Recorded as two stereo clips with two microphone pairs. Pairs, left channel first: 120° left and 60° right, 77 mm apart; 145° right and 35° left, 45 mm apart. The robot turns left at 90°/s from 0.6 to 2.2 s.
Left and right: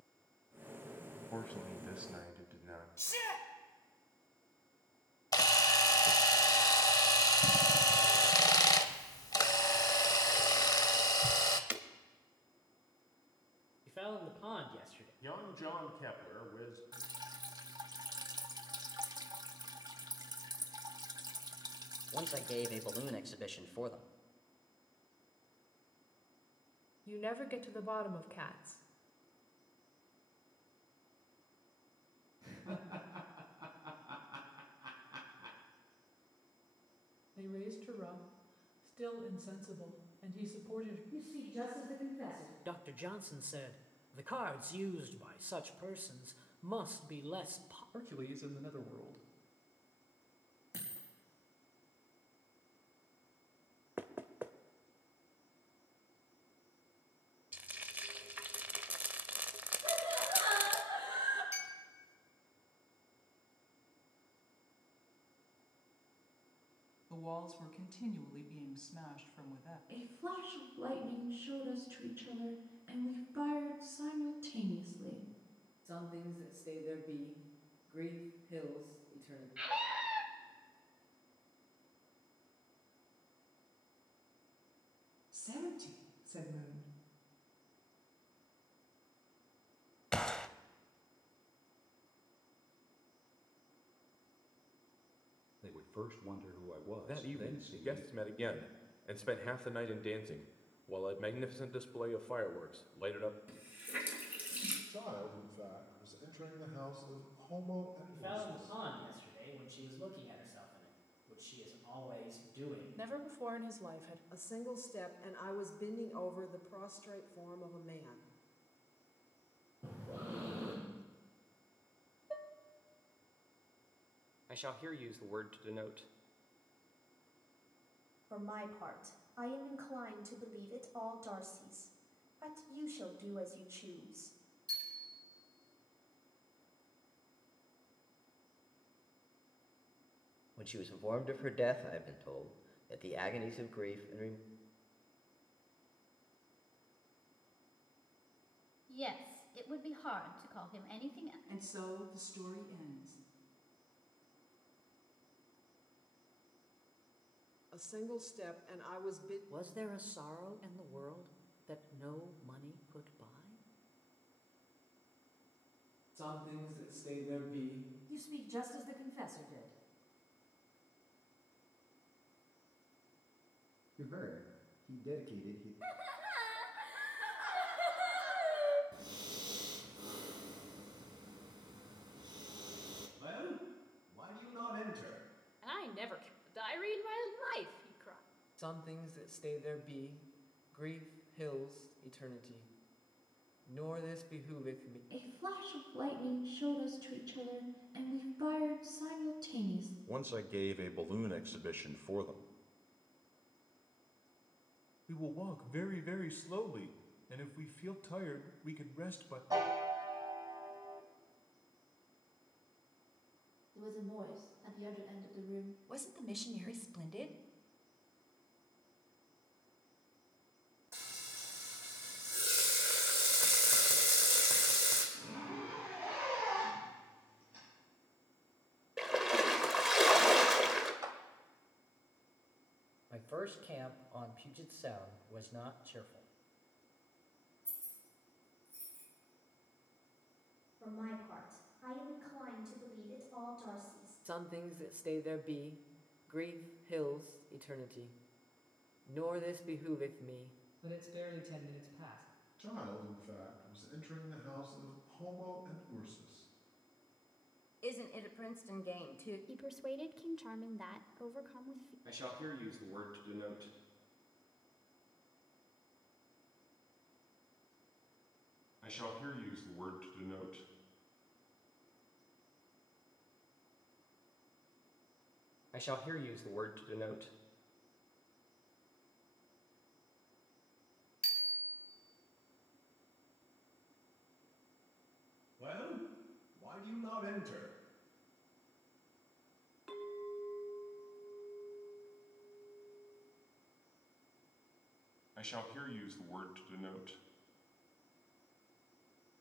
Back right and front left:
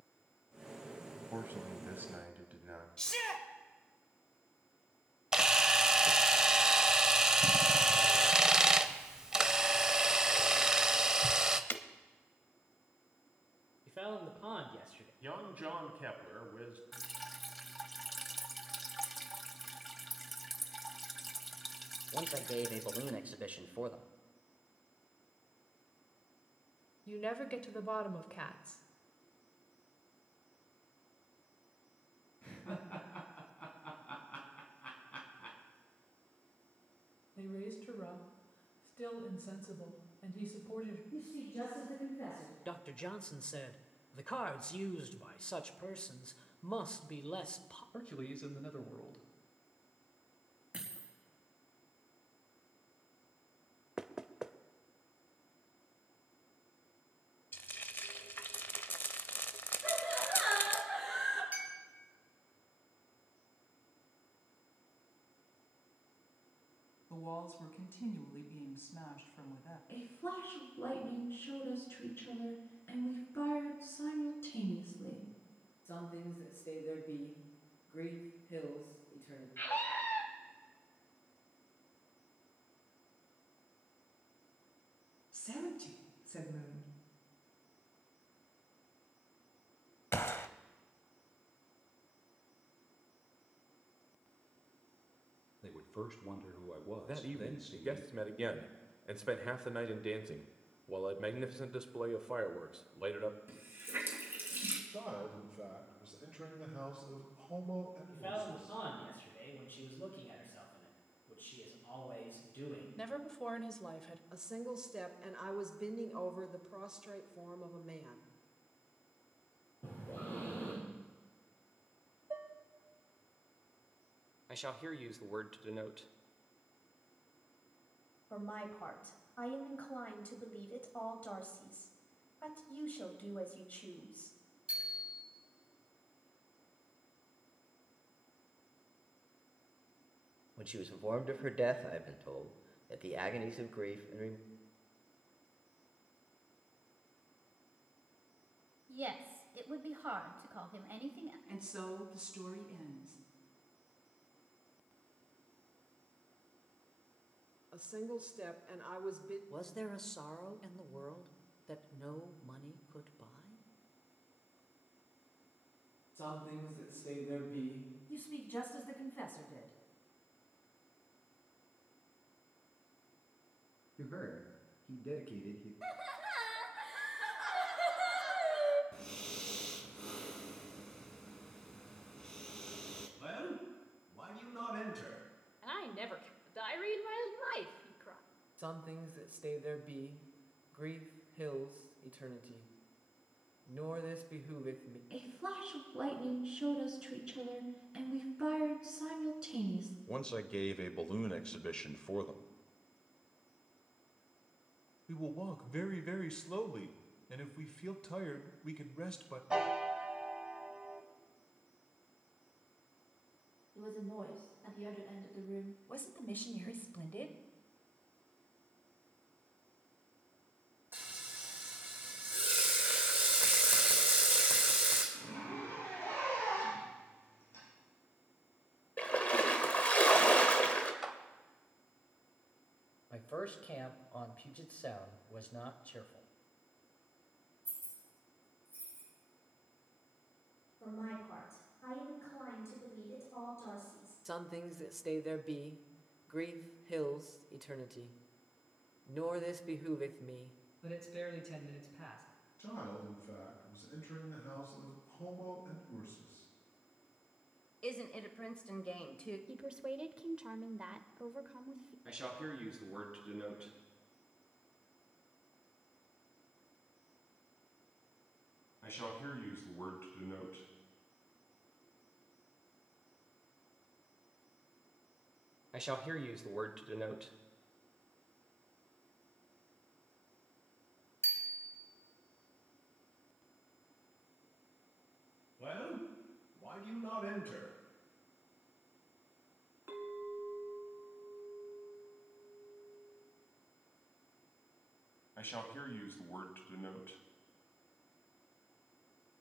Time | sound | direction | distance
1.3 | a man speaking | 70° left | 2 m
3.0 | a shout | 145° left | 1.4 m
5.3 | a camera shutter | 105° left | 0.8 m
11.7 | breaking glass | 120° right | 0.7 m
13.9 | a man speaking | 15° left | 1.0 m
15.2 | a man speaking | 85° left | 2.0 m
16.9 | dripping | 55° right | 0.8 m
22.1 | a man speaking | 30° left | 1.0 m
27.1 | a woman speaking | 165° left | 0.9 m
32.4 | laughter | 90° right | 4 m
37.4 | a woman speaking | 130° right | 1.8 m
41.1 | a woman speaking | 135° right | 6 m
42.6 | a man speaking | 100° right | 0.9 m
47.9 | a man speaking | 95° right | 1.3 m
50.7 | a dropped coin | 30° right | 5 m
54.0 | knocking | 30° right | 0.7 m
57.5 | frying | 120° right | 0.5 m
59.8 | laughter | 55° right | 5 m
61.5 | a clink | 10° right | 3 m
67.1 | a woman speaking | 160° right | 2 m
69.9 | a woman speaking | 120° right | 5 m
75.8 | a man speaking | 115° right | 5.5 m
79.6 | a scream | 135° right | 2.5 m
85.3 | a woman speaking | 80° right | 4.5 m
90.1 | a gunshot | 160° right | 0.6 m
95.6 | a man speaking | 60° right | 1.0 m
97.1 | a man speaking | 55° left | 1.0 m
103.5 | a running tap | 5° left | 3 m
104.9 | a man speaking | 35° right | 7.5 m
108.1 | a man speaking | 105° right | 9.5 m
113.0 | a woman speaking | 75° right | 1.2 m
114.3 | a woman speaking | 95° left | 1.5 m
119.8 | breathing | 115° right | 9.5 m
122.3 | dishes clattering | 30° left | 1.5 m
124.5 | a man speaking | 40° right | 0.9 m
128.3 | a woman speaking | 100° right | 2 m
134.7 | a bicycle bell | 35° right | 7 m
140.6 | a man speaking | 55° left | 1.0 m
148.9 | a woman speaking | 45° left | 1.4 m
151.5 | a woman speaking | 30° right | 4.5 m
157.7 | a woman speaking | 15° left | 1.2 m
159.5 | a woman speaking | 80° right | 1.0 m
166.2 | a man speaking | 120° right | 9.5 m
168.1 | a woman speaking | 105° right | 3.5 m
174.0 | a man speaking | 90° right | 3 m
175.8 | laughter | 35° right | 1.6 m
178.9 | breathing | 70° right | 1.9 m
183.2 | a man speaking | 55° right | 4 m
185.6 | a woman speaking | 155° right | 1.0 m
188.6 | a man speaking | 40° left | 1.3 m
195.1 | a woman speaking | 40° right | 5 m
200.1 | a man speaking | 90° right | 0.9 m
205.1 | a man speaking | 155° left | 1.2 m
209.5 | a piano | 35° right | 1.6 m
213.8 | a woman speaking | 100° right | 6.5 m
215.9 | a woman speaking | 145° right | 1.3 m
220.9 | frying | 5° right | 4 m
225.1 | a zipper | 125° right | 8 m
229.0 | a splash | 140° right | 1.3 m
231.0 | a clap | 45° right | 1.7 m
233.1 | a man speaking | 110° right | 1.3 m
237.7 | keys jangling | 115° right | 9.5 m
240.8 | a woman speaking | 140° right | 7 m
244.2 | a man speaking | 40° right | 0.8 m
250.8 | a man speaking | 65° right | 4.5 m
252.6 | a man speaking | 135° right | 6 m
257.8 | a woman speaking | 160° left | 1.3 m
259.5 | a woman speaking | 10° left | 0.9 m
262.1 | a man speaking | 35° right | 4.5 m
268.8 | a man speaking | 165° right | 3.5 m
275.7 | a man speaking | 95° left | 0.9 m
281.2 | a bicycle bell | 165° right | 2.5 m
285.6 | a man speaking | 100° right | 7 m
289.9 | a clink | 25° left | 2 m
295.4 | a man speaking | 160° right | 1.9 m